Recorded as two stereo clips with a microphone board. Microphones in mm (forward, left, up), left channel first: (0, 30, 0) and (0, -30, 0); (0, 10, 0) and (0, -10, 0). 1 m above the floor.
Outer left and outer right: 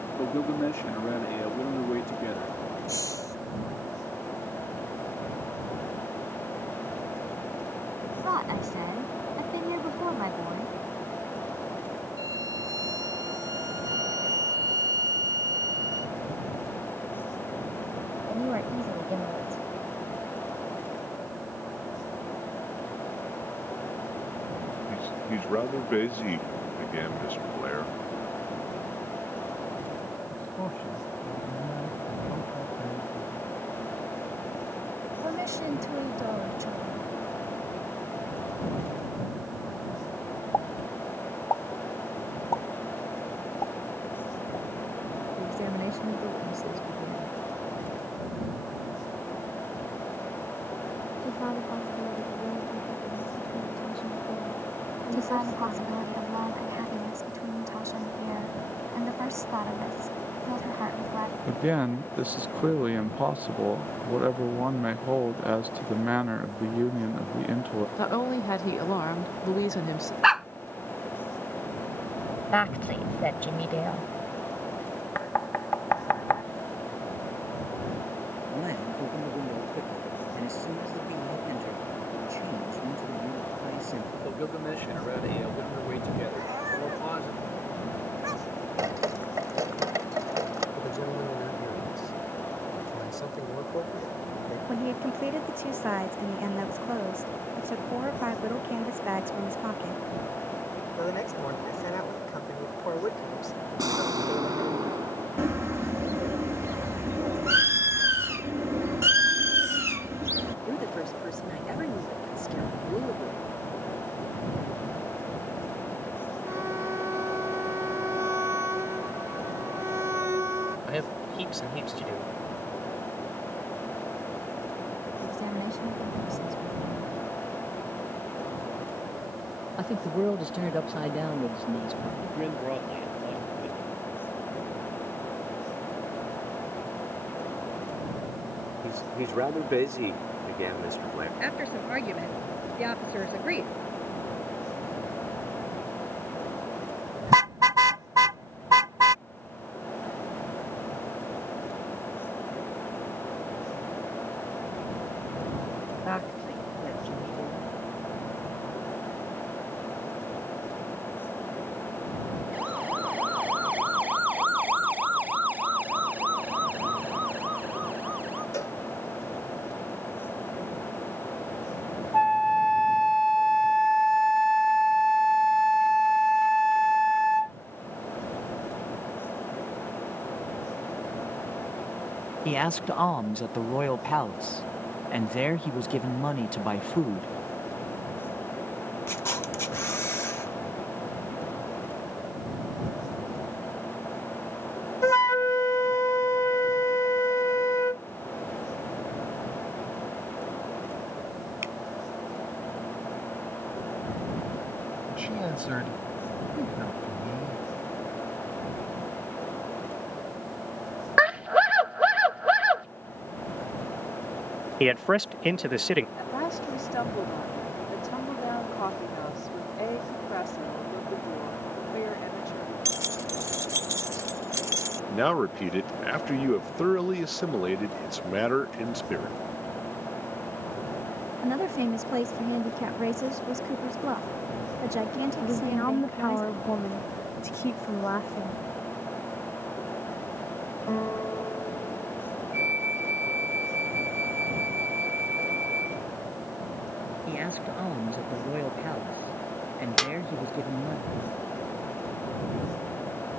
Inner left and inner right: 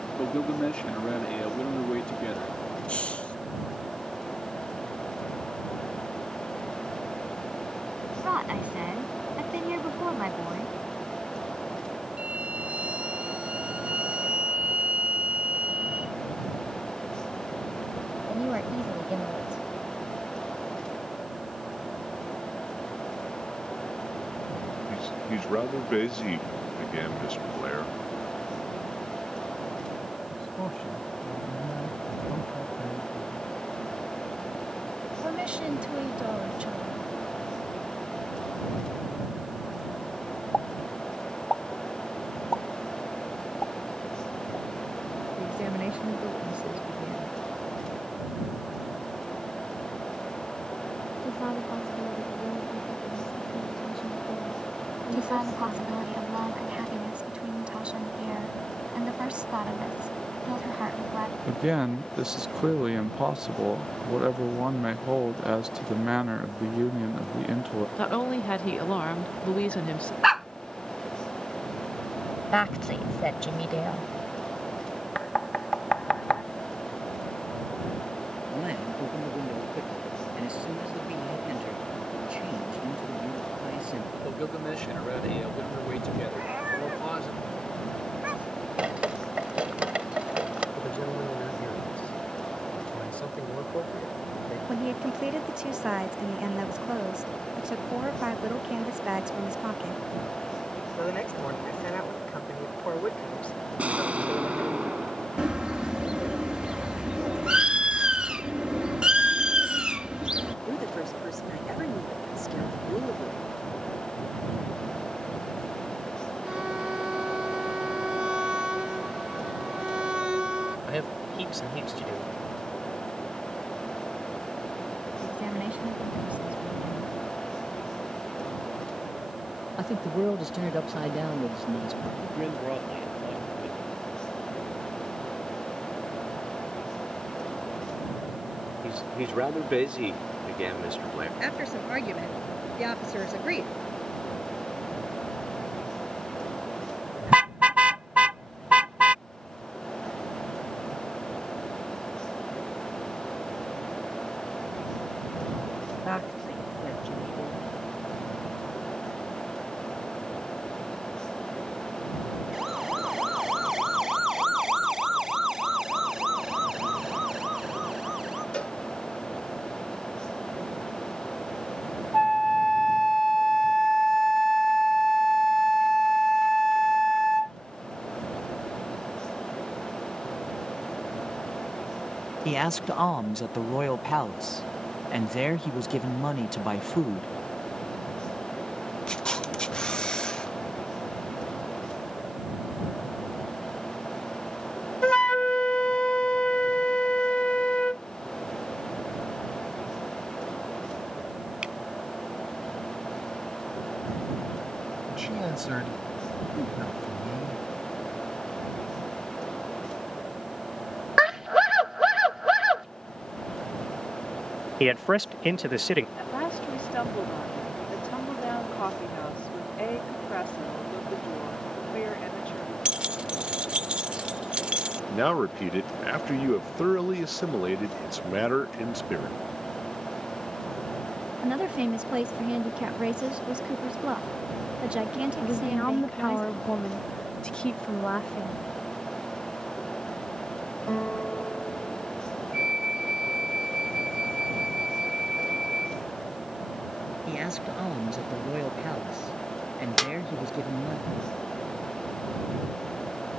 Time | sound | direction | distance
0.2 | a man speaking | 55° left (ahead or behind) | ?
2.9 | a hiss | 65° left (ahead or behind) | ?
8.2 | a woman speaking | 90° right | ?
12.2 | a violin | 70° right (ahead or behind) | ?
18.3 | a woman speaking | 50° right (ahead or behind) | ?
24.9 | a man speaking | 30° left (ahead or behind) | ?
30.3 | a man speaking | 35° left (ahead or behind) | ?
35.2 | a woman speaking | 55° right (ahead or behind) | ?
40.5 | a pop | 55° left (ahead or behind) | ?
45.4 | a woman speaking | 65° right (ahead or behind) | ?
51.2 | a woman speaking | 15° left (ahead or behind) | ?
55.1 | a woman speaking | 50° right (ahead or behind) | ?
61.5 | a man speaking | 30° right (ahead or behind) | ?
68.0 | a woman speaking | 60° left (ahead or behind) | ?
70.2 | a dog barking | 5° right (ahead or behind) | ?
72.5 | a woman speaking | 25° left (ahead or behind) | ?
75.2 | knocking | 40° left (ahead or behind) | ?
78.5 | a man speaking | 50° right (ahead or behind) | ?
84.2 | a man speaking | 35° left (ahead or behind) | ?
86.3 | a cat meowing | 80° right | ?
88.8 | dripping | 65° right (ahead or behind) | ?
90.8 | a man speaking | 80° left | ?
94.7 | a woman speaking | 40° right (ahead or behind) | ?
101.0 | a man speaking | 75° left (ahead or behind) | ?
103.8 | an explosion | 90° right | ?
105.4 | a bird | 45° right (ahead or behind) | ?
110.7 | a woman speaking | 15° left (ahead or behind) | ?
116.5 | a violin | 45° right (ahead or behind) | ?
120.9 | a man speaking | 5° right (ahead or behind) | ?
125.2 | a woman speaking | 85° right | ?
129.8 | a man speaking | 20° right (ahead or behind) | ?
132.2 | a man speaking | 15° right (ahead or behind) | ?
138.8 | a man speaking | 55° right (ahead or behind) | ?
141.4 | a woman speaking | 25° right (ahead or behind) | ?
147.3 | a car horn | 80° right | ?
156.1 | a woman speaking | 25° left (ahead or behind) | ?
162.5 | a siren | 25° right (ahead or behind) | ?
168.5 | a cowbell | 60° left (ahead or behind) | ?
172.1 | a flute | 5° left (ahead or behind) | ?
182.4 | a man speaking | 20° left (ahead or behind) | ?
189.1 | a camera shutter | 45° left (ahead or behind) | ?
195.0 | a flute | 50° left (ahead or behind) | ?
201.6 | a finger snap | 45° right (ahead or behind) | ?
205.1 | a man speaking | 20° right (ahead or behind) | ?
211.2 | a scream | 25° right (ahead or behind) | ?
214.8 | a man speaking | 10° right (ahead or behind) | ?
216.2 | a woman speaking | 75° left (ahead or behind) | ?
222.8 | keys jangling | 55° right (ahead or behind) | ?
225.1 | a man speaking | centre (ahead or behind) | ?
231.4 | a woman speaking | 55° right (ahead or behind) | ?
235.4 | a woman speaking | 45° left (ahead or behind) | ?
240.9 | a guitar | 45° left (ahead or behind) | ?
242.5 | a flute | 30° right (ahead or behind) | ?
247.3 | a man speaking | 30° right (ahead or behind) | ?
250.0 | a snare drum | 10° left (ahead or behind) | ?